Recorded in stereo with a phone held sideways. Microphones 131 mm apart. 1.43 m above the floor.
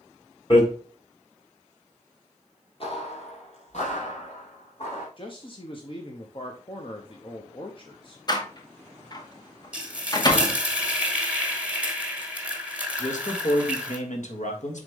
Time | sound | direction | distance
0.5 | hammering | 40° left (ahead or behind) | 3.5 m
2.8 | footsteps | 45° left (ahead or behind) | 2.5 m
5.2 | a man speaking | 40° left (ahead or behind) | 0.9 m
8.3 | a door slam | 30° left (ahead or behind) | 1.0 m
9.7 | frying | 10° right (ahead or behind) | 1.3 m
13.0 | a man speaking | 65° left (ahead or behind) | 1.5 m